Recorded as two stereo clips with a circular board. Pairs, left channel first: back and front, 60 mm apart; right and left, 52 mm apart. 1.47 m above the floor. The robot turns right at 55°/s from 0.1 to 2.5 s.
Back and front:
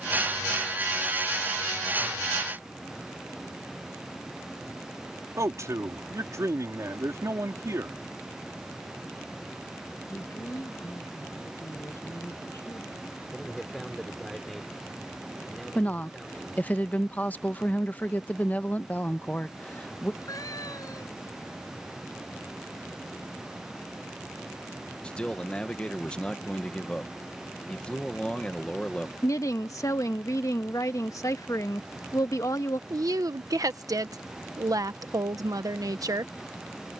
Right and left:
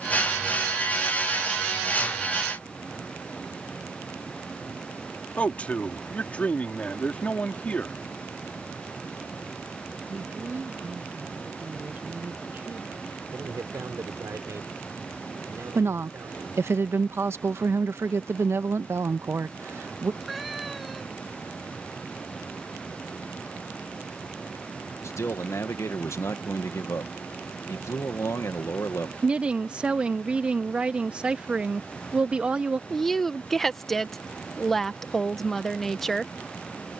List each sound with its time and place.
5.4 s a man speaking: 30° right
10.0 s a woman speaking: 145° left
13.3 s a man speaking: 90° left
15.8 s a woman speaking: 120° left
20.2 s a cat meowing: straight behind
25.0 s a man speaking: 105° right
29.2 s a woman speaking: 160° left
32.9 s a woman speaking: 5° right